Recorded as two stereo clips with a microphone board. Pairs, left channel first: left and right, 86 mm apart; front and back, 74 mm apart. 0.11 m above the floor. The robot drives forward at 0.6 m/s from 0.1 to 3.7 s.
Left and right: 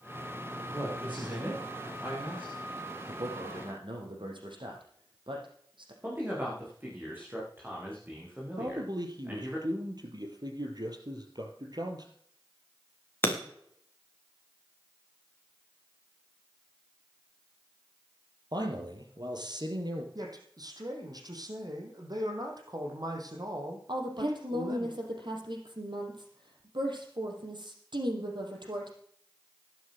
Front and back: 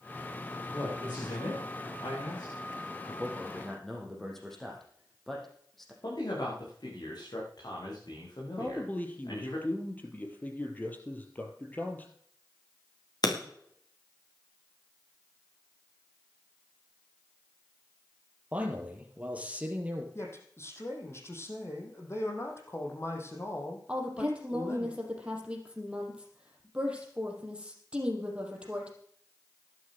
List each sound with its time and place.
0.7 s a woman speaking: 15° right, 9 m; by 2.6 s 20° right, 8 m
3.1 s a man speaking: 80° right, 5 m; by 5.9 s 85° right, 5 m
6.0 s a man speaking: 20° right, 7 m
8.6 s a man speaking: 65° right, 3.5 m
13.2 s breaking glass: 25° left, 6 m
18.5 s a man speaking: 110° right, 3.5 m
20.1 s a man speaking: 50° right, 4 m
23.9 s a woman speaking: 105° right, 4.5 m